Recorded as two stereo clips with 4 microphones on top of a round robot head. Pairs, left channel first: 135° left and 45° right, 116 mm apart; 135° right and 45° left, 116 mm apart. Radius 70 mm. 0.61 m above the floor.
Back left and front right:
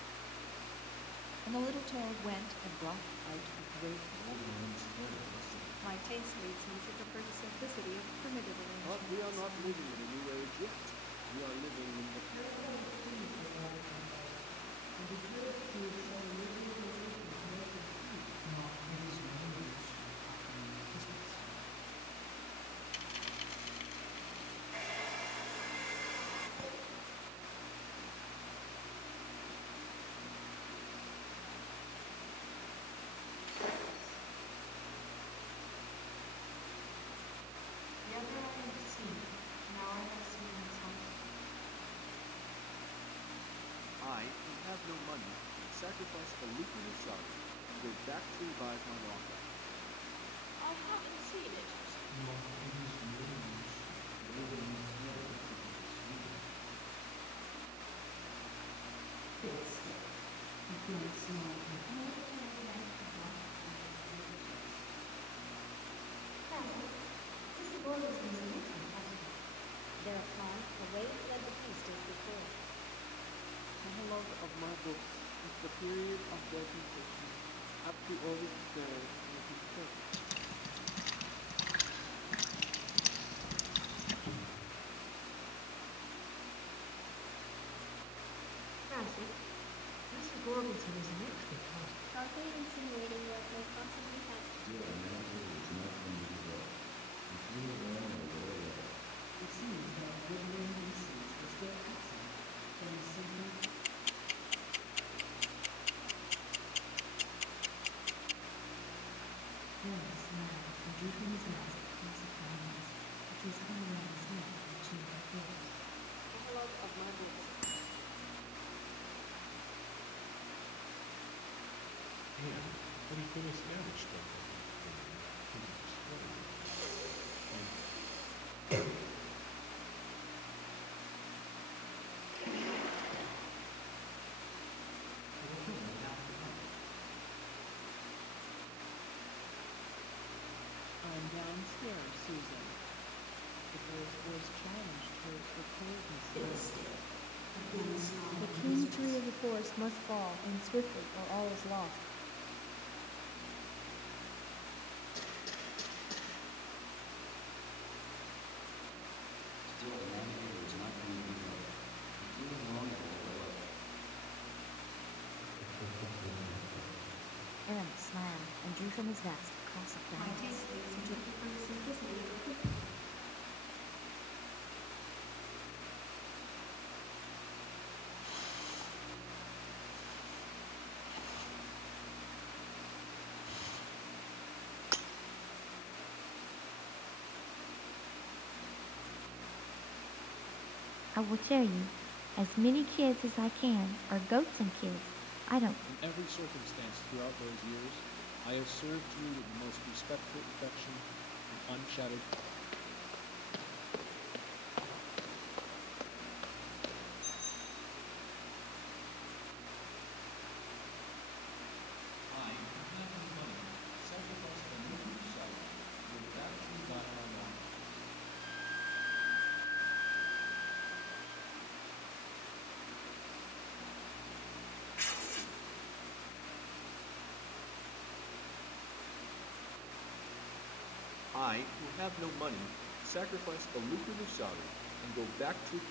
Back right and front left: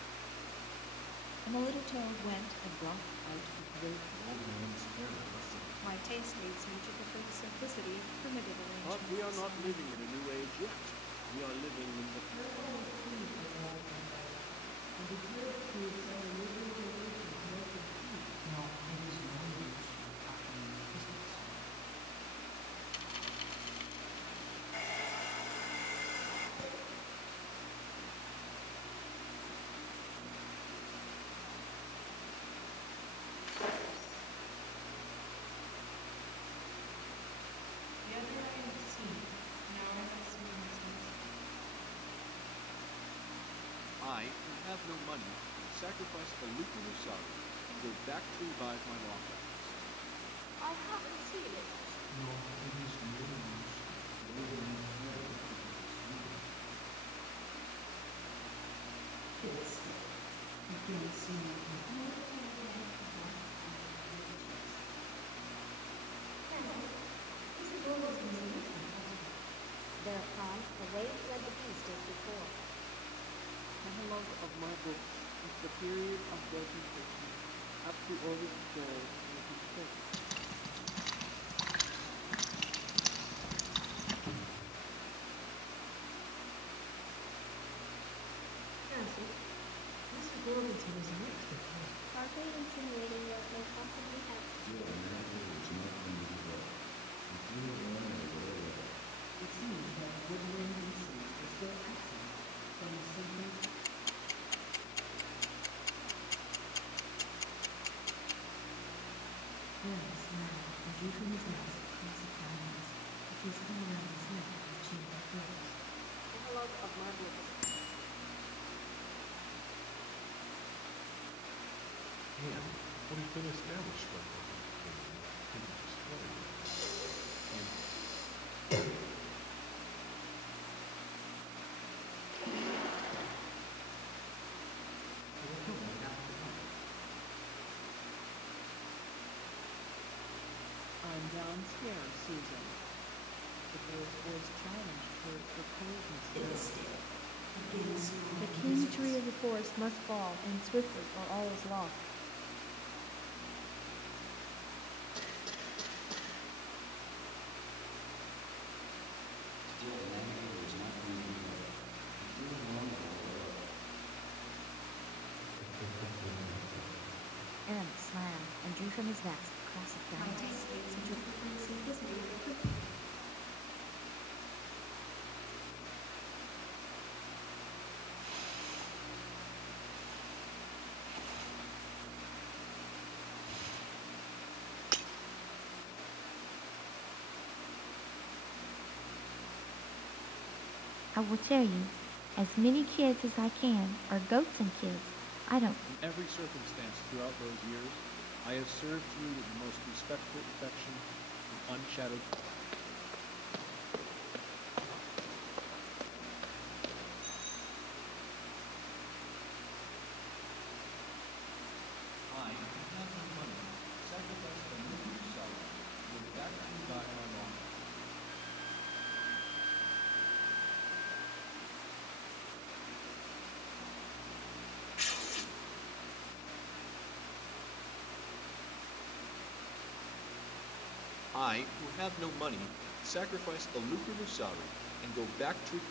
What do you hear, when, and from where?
1.5 s a woman speaking: 135° right, 1.2 m
4.1 s a man speaking: 105° left, 3.5 m
5.8 s a woman speaking: 150° right, 1.5 m
8.8 s a man speaking: 60° right, 0.8 m
12.3 s a woman speaking: 150° left, 7 m
18.4 s a man speaking: 125° left, 4.5 m
22.9 s a dropped coin: 175° left, 0.7 m
24.7 s a hair dryer: 140° right, 3 m
26.6 s a clink: 115° right, 3.5 m
33.5 s breaking glass: 175° right, 5 m
38.0 s a woman speaking: 75° left, 4 m
44.0 s a man speaking: 20° right, 0.7 m
50.6 s a woman speaking: 115° left, 2.5 m
52.1 s a man speaking: 175° left, 7.5 m
54.2 s a man speaking: 115° left, 6 m
59.4 s a woman speaking: 60° left, 7.5 m
61.9 s a woman speaking: 150° right, 6 m
66.5 s a woman speaking: 75° left, 4.5 m
70.0 s a woman speaking: 130° left, 3 m
73.8 s a woman speaking: 90° left, 1.1 m
80.1 s dripping: 135° left, 2.5 m
84.3 s a cupboard door: 140° left, 1.6 m
88.9 s a woman speaking: 55° left, 3 m
92.1 s a woman speaking: 130° right, 1.9 m
94.5 s a man speaking: 115° right, 8 m
99.4 s a man speaking: 170° left, 7.5 m
103.6 s ticking: 160° left, 0.6 m
109.8 s a woman speaking: 175° left, 5.5 m
116.3 s a woman speaking: 175° left, 2.5 m
117.6 s a bicycle bell: 150° right, 4 m
122.4 s a man speaking: 140° left, 2.5 m
126.7 s breathing: 115° right, 2.5 m
132.3 s a splash: 165° left, 8.5 m
135.4 s a man speaking: straight behind, 6.5 m
141.0 s a woman speaking: 110° left, 1.1 m
146.3 s a woman speaking: 80° left, 6 m
148.4 s a woman speaking: 145° left, 1.0 m
155.1 s a gunshot: 130° left, 6.5 m
159.7 s a man speaking: 90° left, 5.5 m
165.4 s laughter: 90° left, 8 m
167.7 s a woman speaking: 95° left, 0.7 m
170.2 s a woman speaking: 150° right, 8 m
172.6 s a thud: 105° right, 3.5 m
178.2 s a whoosh: 95° left, 4.5 m
184.9 s breaking glass: 25° left, 0.7 m
191.1 s a woman speaking: straight ahead, 0.5 m
195.9 s a man speaking: 120° left, 0.7 m
202.3 s running footsteps: 125° left, 4.5 m; by 206.9 s 95° left, 5 m
207.2 s a bicycle bell: 90° left, 5 m
212.3 s a man speaking: 120° left, 4.5 m
218.3 s a flute: 170° left, 7.5 m
225.0 s tearing paper: 155° right, 2 m
231.3 s a man speaking: 50° right, 1.0 m